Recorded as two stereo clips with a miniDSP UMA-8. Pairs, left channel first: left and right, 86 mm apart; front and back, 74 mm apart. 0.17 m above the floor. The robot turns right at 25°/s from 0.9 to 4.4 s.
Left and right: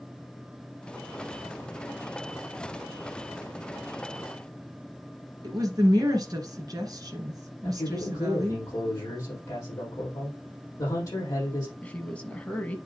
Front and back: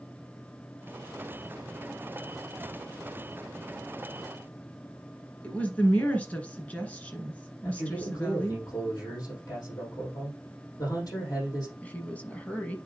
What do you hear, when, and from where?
5.4 s a woman speaking: 65° right, 2 m
7.6 s a man speaking: 45° left, 5.5 m
11.8 s a woman speaking: 35° left, 1.1 m